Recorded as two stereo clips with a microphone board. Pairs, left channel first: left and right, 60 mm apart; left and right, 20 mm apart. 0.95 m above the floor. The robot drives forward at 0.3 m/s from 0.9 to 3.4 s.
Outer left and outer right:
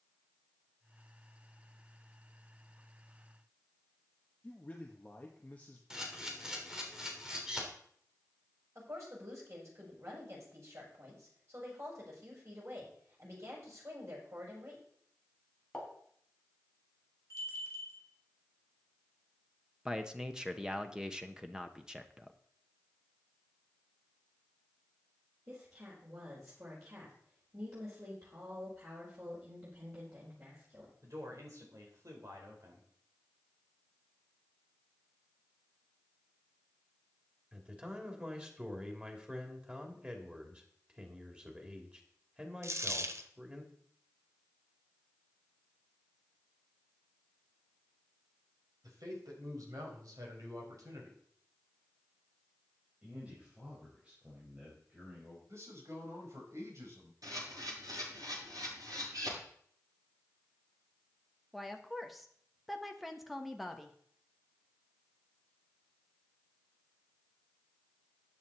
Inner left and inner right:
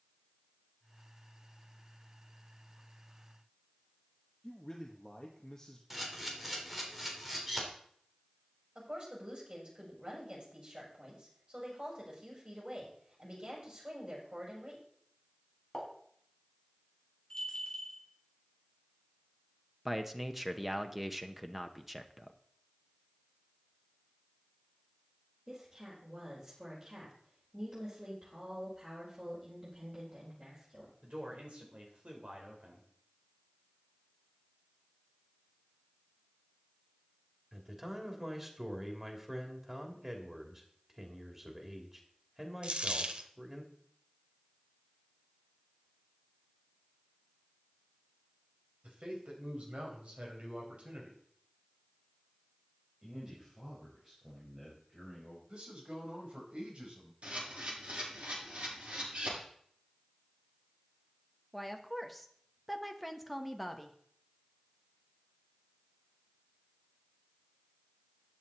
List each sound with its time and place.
4.4 s a man speaking: 25° left (ahead or behind), 1.4 m
5.9 s a camera shutter: 10° right (ahead or behind), 3 m
8.8 s a woman speaking: 55° right (ahead or behind), 6.5 m
15.7 s a pop: 15° left (ahead or behind), 4.5 m
17.3 s a bell: 55° left (ahead or behind), 4 m
19.9 s a man speaking: 10° right (ahead or behind), 0.9 m
25.5 s a woman speaking: 50° right (ahead or behind), 4.5 m
31.0 s a man speaking: 60° right (ahead or behind), 4.5 m
37.5 s a man speaking: 20° right (ahead or behind), 3 m
42.6 s a dropped coin: 55° right (ahead or behind), 0.9 m
48.8 s a man speaking: 85° right, 4 m
53.0 s a man speaking: 20° right (ahead or behind), 5.5 m
55.5 s a man speaking: 50° right (ahead or behind), 4.5 m
57.2 s a camera shutter: 85° right, 7.5 m
61.5 s a woman speaking: centre (ahead or behind), 1.3 m